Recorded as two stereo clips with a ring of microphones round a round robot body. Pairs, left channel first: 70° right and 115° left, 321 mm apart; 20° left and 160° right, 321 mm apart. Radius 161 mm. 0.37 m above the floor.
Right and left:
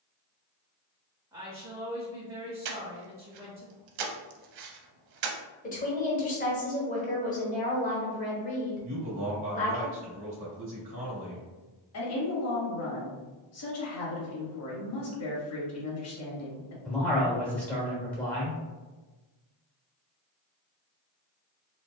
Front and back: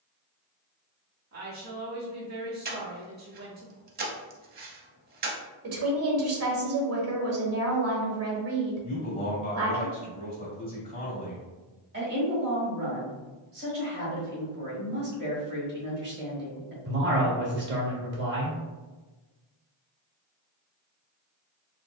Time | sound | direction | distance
1.3 | a woman speaking | 175° right | 0.9 m
2.6 | breathing | 140° left | 0.6 m
5.6 | a woman speaking | 130° right | 1.3 m
8.8 | a man speaking | 90° left | 2.0 m
11.9 | a woman speaking | 105° right | 1.6 m
16.9 | a man speaking | 150° right | 1.3 m